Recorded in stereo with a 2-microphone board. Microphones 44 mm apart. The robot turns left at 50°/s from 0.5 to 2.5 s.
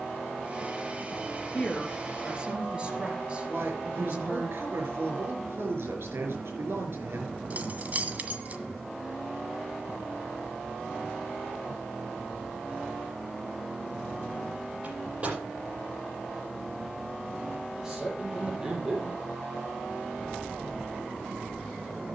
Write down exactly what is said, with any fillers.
Here are some of his scraps. Why, there's a whole cupboard full of old clothes upstairs which belonged to him. Certainly did, didn't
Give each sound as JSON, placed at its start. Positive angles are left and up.
{"t": 1.5, "sound": "a woman speaking", "azimuth_deg": 25, "distance_m": 4.5}
{"t": 3.5, "sound": "a man speaking", "side_deg": -65, "distance_m": 5.0}
{"t": 7.5, "sound": "keys jangling", "side_deg": -35, "distance_m": 1.7}
{"t": 14.8, "sound": "a microwave", "side_deg": -30, "distance_m": 8.0}
{"t": 17.8, "sound": "a man speaking", "side_deg": -20, "distance_m": 6.5}